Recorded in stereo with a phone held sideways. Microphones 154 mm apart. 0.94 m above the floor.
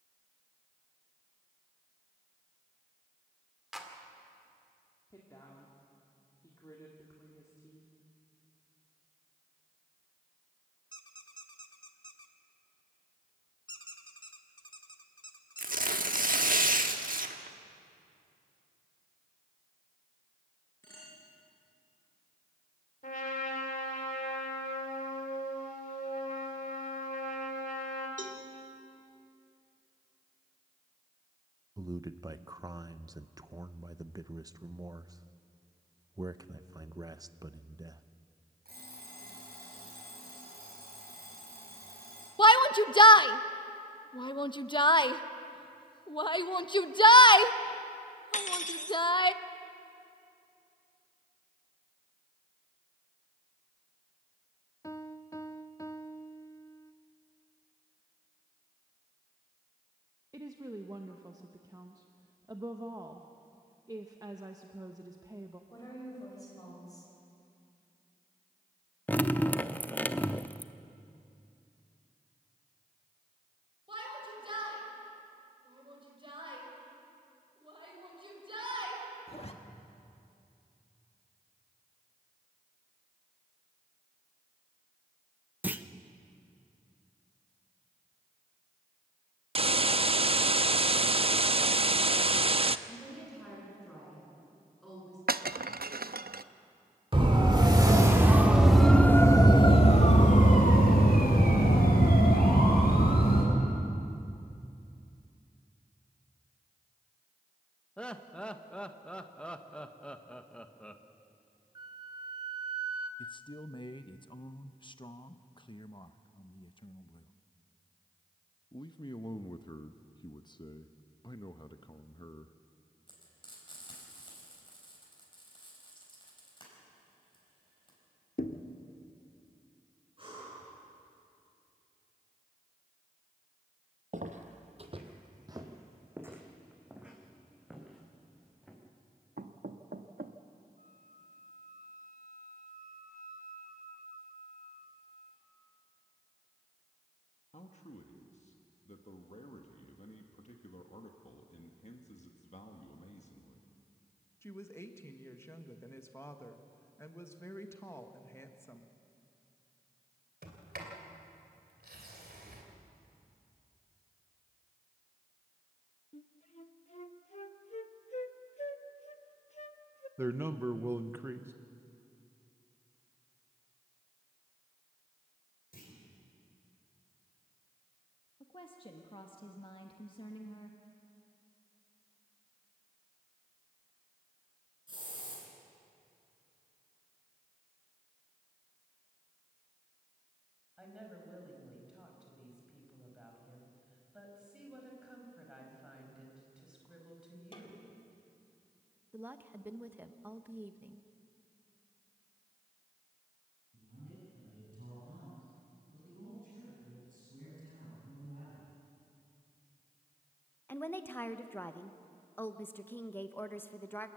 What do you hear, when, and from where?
3.7 s a clap: centre (ahead or behind), 2 m
5.1 s a woman speaking: 25° left (ahead or behind), 2 m
10.9 s a squeak: 30° left (ahead or behind), 1.1 m
15.6 s tearing paper: 65° right (ahead or behind), 1.2 m
20.8 s a clink: 20° left (ahead or behind), 9.5 m
23.0 s a trumpet: 60° left (ahead or behind), 3 m
28.2 s a cowbell: 55° right (ahead or behind), 1.9 m
31.8 s a man speaking: 25° right (ahead or behind), 0.6 m
38.6 s an alarm clock: 80° right, 6 m
42.4 s a shout: 30° left (ahead or behind), 0.7 m
48.3 s cutlery clinking: 50° left (ahead or behind), 0.6 m
54.8 s a piano: 20° left (ahead or behind), 0.5 m
60.3 s a woman speaking: 20° right (ahead or behind), 0.9 m
65.7 s a woman speaking: 25° left (ahead or behind), 5.5 m
69.1 s dripping: 10° left (ahead or behind), 0.5 m
73.9 s a shout: 35° right (ahead or behind), 5 m
79.3 s a zipper: 40° left (ahead or behind), 1.3 m
85.6 s a clunk: 10° right (ahead or behind), 0.7 m
89.5 s a hiss: 40° right (ahead or behind), 0.5 m
92.9 s a woman speaking: centre (ahead or behind), 9 m
95.3 s breaking glass: 80° right, 0.6 m
97.1 s a siren: 35° right (ahead or behind), 3 m; by 103.4 s 90° left, 4.5 m
108.0 s laughter: 5° left (ahead or behind), 1.1 m
111.8 s a flute: 30° right (ahead or behind), 1.3 m
113.2 s a man speaking: 35° left (ahead or behind), 0.6 m
118.7 s a man speaking: 30° left (ahead or behind), 0.6 m
123.1 s frying: 30° left (ahead or behind), 5 m
128.4 s a thud: 65° left (ahead or behind), 1.1 m
130.2 s breathing: 35° right (ahead or behind), 7 m
134.1 s footsteps: 55° right (ahead or behind), 1.6 m; by 138.8 s centre (ahead or behind), 5.5 m
139.4 s knocking: 80° right, 0.8 m
140.8 s a flute: 80° left, 2.5 m
147.5 s a man speaking: 50° left (ahead or behind), 1.2 m
154.4 s a woman speaking: 15° left (ahead or behind), 1.3 m
160.4 s a sliding door: 90° right, 2.5 m
166.1 s a flute: 45° left (ahead or behind), 0.8 m
170.2 s a man speaking: 15° right (ahead or behind), 0.8 m
175.7 s a clunk: 75° left (ahead or behind), 5 m
178.4 s a woman speaking: 35° left (ahead or behind), 1.1 m
184.9 s a hiss: 30° right (ahead or behind), 6 m
190.8 s a woman speaking: 5° right (ahead or behind), 5 m
197.5 s a snare drum: 35° left (ahead or behind), 2 m
199.1 s a woman speaking: 10° right (ahead or behind), 0.9 m
203.7 s a man speaking: 65° right (ahead or behind), 9.5 m
210.7 s a woman speaking: 15° left (ahead or behind), 0.9 m